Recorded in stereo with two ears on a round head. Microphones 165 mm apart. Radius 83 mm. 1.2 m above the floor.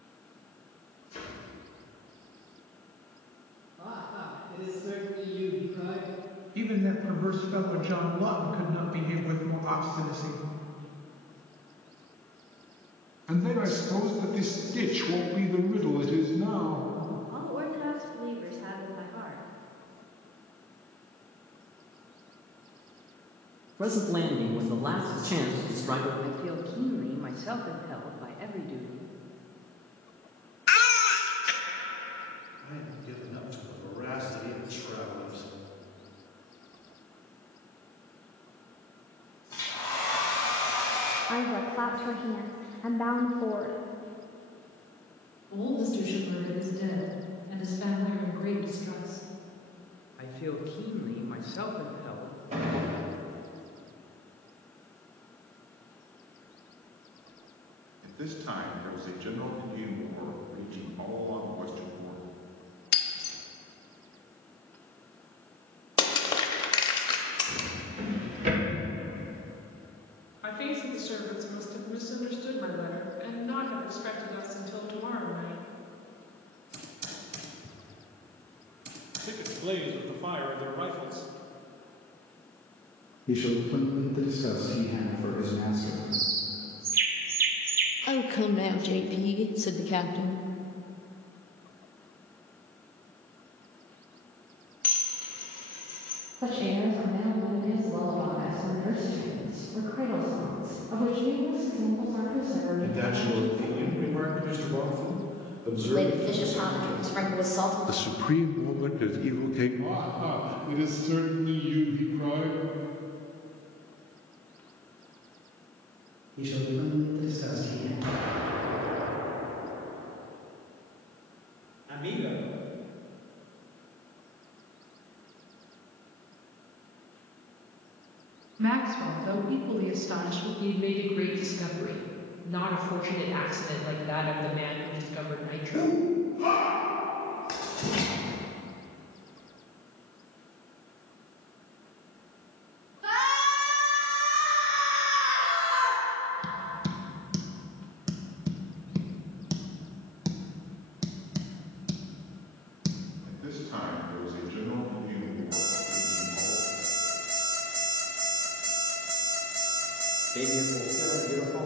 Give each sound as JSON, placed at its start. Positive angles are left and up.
{"t": 1.1, "sound": "a whoosh", "side_deg": 35, "distance_m": 3.0}
{"t": 3.8, "sound": "a man speaking", "side_deg": -25, "distance_m": 1.6}
{"t": 6.5, "sound": "a woman speaking", "side_deg": -60, "distance_m": 1.3}
{"t": 13.3, "sound": "a man speaking", "side_deg": -10, "distance_m": 0.9}
{"t": 17.3, "sound": "a woman speaking", "side_deg": -75, "distance_m": 1.5}
{"t": 23.8, "sound": "a man speaking", "side_deg": -15, "distance_m": 0.8}
{"t": 26.2, "sound": "a man speaking", "side_deg": -10, "distance_m": 0.6}
{"t": 30.7, "sound": "a baby crying", "side_deg": 55, "distance_m": 0.6}
{"t": 32.6, "sound": "a man speaking", "side_deg": 65, "distance_m": 2.0}
{"t": 39.5, "sound": "a hair dryer", "side_deg": 15, "distance_m": 2.5}
{"t": 41.3, "sound": "a woman speaking", "side_deg": 10, "distance_m": 0.6}
{"t": 45.5, "sound": "a woman speaking", "side_deg": 65, "distance_m": 3.0}
{"t": 50.2, "sound": "a man speaking", "side_deg": 60, "distance_m": 1.0}
{"t": 52.5, "sound": "a gunshot", "side_deg": -40, "distance_m": 1.8}
{"t": 58.0, "sound": "a man speaking", "side_deg": -80, "distance_m": 1.3}
{"t": 62.9, "sound": "breaking glass", "side_deg": 55, "distance_m": 0.8}
{"t": 66.0, "sound": "crushing", "side_deg": 25, "distance_m": 0.8}
{"t": 67.5, "sound": "a drawer", "side_deg": -40, "distance_m": 2.0}
{"t": 70.4, "sound": "a woman speaking", "side_deg": 60, "distance_m": 1.7}
{"t": 76.7, "sound": "typing on a keyboard", "side_deg": -55, "distance_m": 1.4}
{"t": 79.3, "sound": "a man speaking", "side_deg": -30, "distance_m": 1.0}
{"t": 83.3, "sound": "a man speaking", "side_deg": 35, "distance_m": 1.0}
{"t": 86.1, "sound": "a bird", "side_deg": -50, "distance_m": 0.7}
{"t": 88.1, "sound": "a woman speaking", "side_deg": 35, "distance_m": 0.5}
{"t": 94.8, "sound": "dishes clattering", "side_deg": 45, "distance_m": 1.8}
{"t": 96.4, "sound": "a woman speaking", "side_deg": -20, "distance_m": 1.8}
{"t": 102.8, "sound": "a man speaking", "side_deg": -15, "distance_m": 2.0}
{"t": 105.9, "sound": "a woman speaking", "side_deg": 0, "distance_m": 2.0}
{"t": 107.9, "sound": "a man speaking", "side_deg": 60, "distance_m": 0.6}
{"t": 109.8, "sound": "a man speaking", "side_deg": -40, "distance_m": 1.1}
{"t": 116.4, "sound": "a man speaking", "side_deg": -80, "distance_m": 3.0}
{"t": 118.0, "sound": "an explosion", "side_deg": -75, "distance_m": 1.6}
{"t": 121.9, "sound": "a man speaking", "side_deg": -75, "distance_m": 3.0}
{"t": 128.6, "sound": "a woman speaking", "side_deg": -80, "distance_m": 1.1}
{"t": 130.6, "sound": "a woman speaking", "side_deg": 20, "distance_m": 1.2}
{"t": 135.7, "sound": "a shout", "side_deg": 45, "distance_m": 0.9}
{"t": 137.5, "sound": "writing", "side_deg": 85, "distance_m": 2.5}
{"t": 143.0, "sound": "a shout", "side_deg": -35, "distance_m": 3.0}
{"t": 146.4, "sound": "tapping", "side_deg": -20, "distance_m": 0.5}
{"t": 153.3, "sound": "a man speaking", "side_deg": -75, "distance_m": 1.7}
{"t": 155.5, "sound": "an alarm clock", "side_deg": -25, "distance_m": 1.6}
{"t": 160.3, "sound": "a man speaking", "side_deg": 0, "distance_m": 1.7}